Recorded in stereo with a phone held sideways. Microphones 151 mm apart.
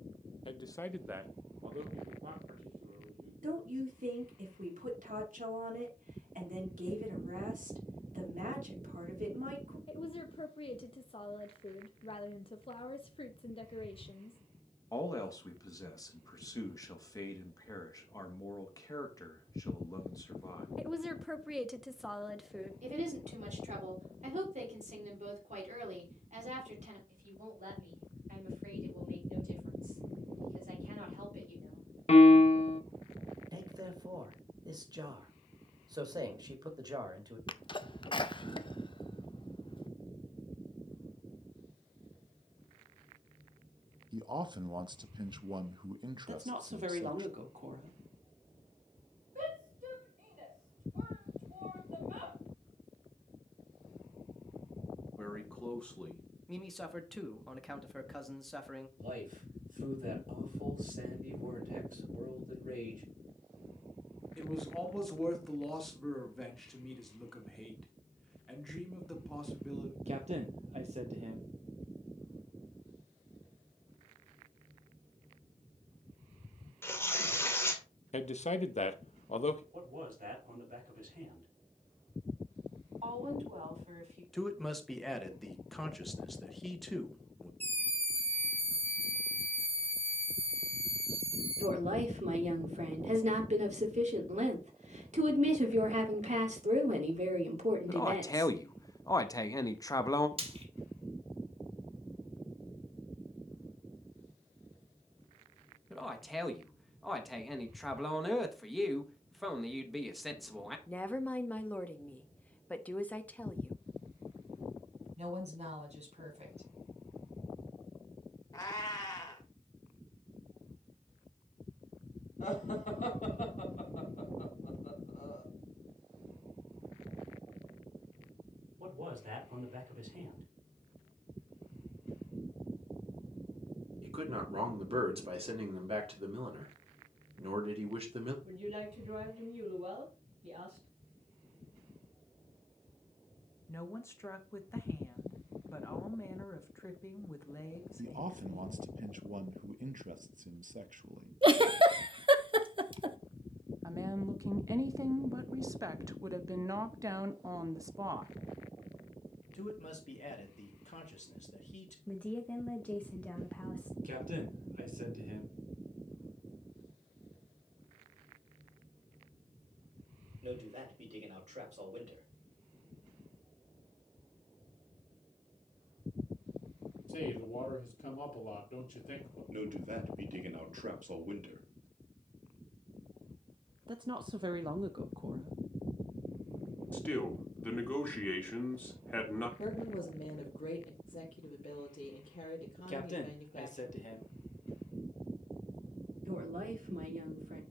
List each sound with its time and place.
0.5 s a man speaking: 40° left (ahead or behind), 0.7 m; by 3.3 s 70° right (ahead or behind), 2 m
3.4 s a woman speaking: 70° right (ahead or behind), 2.5 m
9.9 s a woman speaking: 40° left (ahead or behind), 0.6 m
14.9 s a man speaking: 25° left (ahead or behind), 1.4 m
20.8 s a woman speaking: centre (ahead or behind), 0.9 m
22.8 s a woman speaking: 55° right (ahead or behind), 3 m
27.1 s a woman speaking: 75° right (ahead or behind), 5 m
32.1 s a piano: 50° left (ahead or behind), 0.5 m
33.5 s a man speaking: 30° right (ahead or behind), 1.6 m
37.5 s a sneeze: 35° left (ahead or behind), 0.5 m
44.1 s a man speaking: 30° right (ahead or behind), 0.7 m
46.3 s a woman speaking: 55° right (ahead or behind), 1.5 m
49.4 s a shout: 70° right (ahead or behind), 3.5 m
55.2 s a man speaking: 10° left (ahead or behind), 1.1 m
56.5 s a man speaking: centre (ahead or behind), 1.2 m
59.0 s a man speaking: 70° right (ahead or behind), 5 m
64.4 s a man speaking: centre (ahead or behind), 1.6 m
70.0 s a man speaking: 50° right (ahead or behind), 0.7 m
76.8 s tearing paper: 15° left (ahead or behind), 1.9 m
78.1 s a man speaking: 55° left (ahead or behind), 0.7 m
79.7 s a man speaking: 80° right, 4 m
83.0 s a woman speaking: 55° right (ahead or behind), 5.5 m
84.3 s a man speaking: centre (ahead or behind), 1.1 m
87.6 s a scream: 45° right (ahead or behind), 0.9 m
91.6 s a woman speaking: 55° right (ahead or behind), 2.0 m
97.9 s a man speaking: 25° left (ahead or behind), 0.7 m
100.4 s frying: 45° right (ahead or behind), 1.6 m
105.9 s a man speaking: centre (ahead or behind), 1.3 m
110.9 s a woman speaking: 10° left (ahead or behind), 0.9 m
115.2 s a woman speaking: 50° right (ahead or behind), 5.5 m
118.5 s a cat meowing: 25° left (ahead or behind), 2.0 m
122.4 s laughter: 60° left (ahead or behind), 3 m
128.8 s a man speaking: 70° right (ahead or behind), 3 m
134.0 s a man speaking: 45° right (ahead or behind), 2 m
138.4 s a woman speaking: 50° right (ahead or behind), 5 m
143.7 s a woman speaking: 20° left (ahead or behind), 1.1 m
148.0 s a man speaking: 65° right (ahead or behind), 0.6 m
151.4 s a giggle: 35° right (ahead or behind), 0.6 m
153.8 s a woman speaking: 25° right (ahead or behind), 0.7 m
159.5 s a man speaking: 55° left (ahead or behind), 1.8 m
162.1 s a woman speaking: 10° left (ahead or behind), 0.7 m
164.0 s a man speaking: 80° right, 3.5 m
170.4 s a man speaking: 55° right (ahead or behind), 4 m
177.1 s a man speaking: 65° left (ahead or behind), 2 m
179.5 s a man speaking: 65° right (ahead or behind), 1.8 m
183.9 s a woman speaking: 35° right (ahead or behind), 0.5 m
186.9 s a man speaking: 15° left (ahead or behind), 1.6 m
189.6 s a woman speaking: 60° left (ahead or behind), 1.8 m
192.9 s a man speaking: 60° left (ahead or behind), 1.8 m
196.2 s a woman speaking: 70° right (ahead or behind), 2.5 m